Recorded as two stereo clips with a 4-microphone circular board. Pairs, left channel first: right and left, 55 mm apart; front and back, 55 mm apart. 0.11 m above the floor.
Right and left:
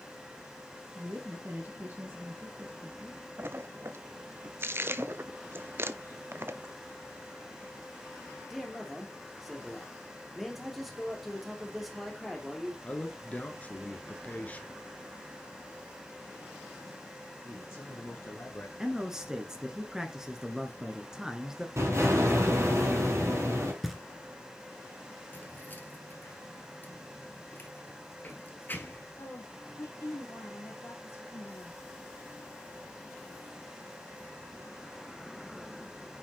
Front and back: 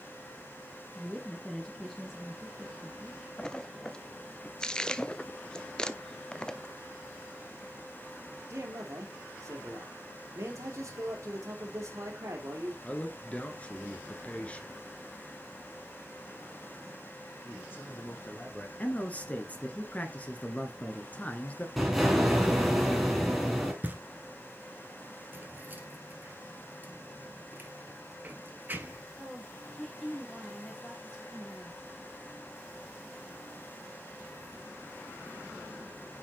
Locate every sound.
0.9 s a woman speaking: 80° left, 2.0 m
3.4 s a splash: 70° left, 0.6 m
8.5 s a man speaking: 175° left, 3 m
12.8 s a man speaking: 50° right, 1.3 m
17.4 s a man speaking: 40° right, 3 m
18.8 s a man speaking: 20° left, 1.4 m
21.8 s an explosion: 90° left, 3.5 m
23.8 s knocking: 175° left, 1.4 m
25.3 s keys jangling: 135° right, 1.5 m
29.2 s a woman speaking: 80° right, 2.5 m